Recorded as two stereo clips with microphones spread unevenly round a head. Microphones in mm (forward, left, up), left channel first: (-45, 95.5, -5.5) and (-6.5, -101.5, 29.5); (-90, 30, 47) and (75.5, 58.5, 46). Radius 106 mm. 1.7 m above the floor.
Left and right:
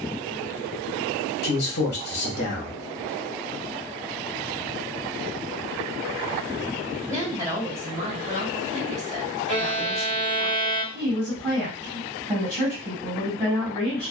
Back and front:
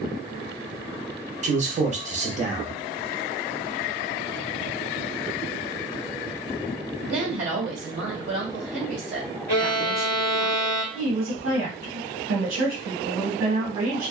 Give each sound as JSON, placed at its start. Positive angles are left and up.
{"t": 1.4, "sound": "a man speaking", "azimuth_deg": 60, "distance_m": 0.9}
{"t": 7.1, "sound": "a woman speaking", "azimuth_deg": -5, "distance_m": 1.7}
{"t": 9.5, "sound": "a violin", "azimuth_deg": -30, "distance_m": 0.8}
{"t": 10.9, "sound": "a woman speaking", "azimuth_deg": 0, "distance_m": 1.8}